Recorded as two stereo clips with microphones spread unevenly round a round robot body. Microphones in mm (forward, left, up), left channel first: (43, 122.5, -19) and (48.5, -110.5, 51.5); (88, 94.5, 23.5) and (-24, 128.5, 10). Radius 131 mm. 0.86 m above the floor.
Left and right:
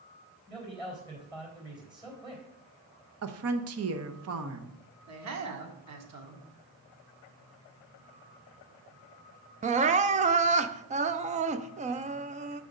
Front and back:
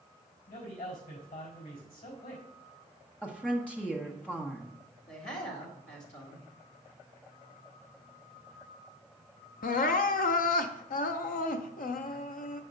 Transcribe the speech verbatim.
Nobody else could have thought of the reason so quick. A frontier farm. They have? Asked Tom.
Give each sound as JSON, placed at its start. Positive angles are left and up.
{"t": 0.5, "sound": "a man speaking", "azimuth_deg": -15, "distance_m": 3.5}
{"t": 3.2, "sound": "a woman speaking", "azimuth_deg": -105, "distance_m": 0.9}
{"t": 5.1, "sound": "a man speaking", "azimuth_deg": -65, "distance_m": 1.9}
{"t": 9.6, "sound": "crying", "azimuth_deg": -25, "distance_m": 0.5}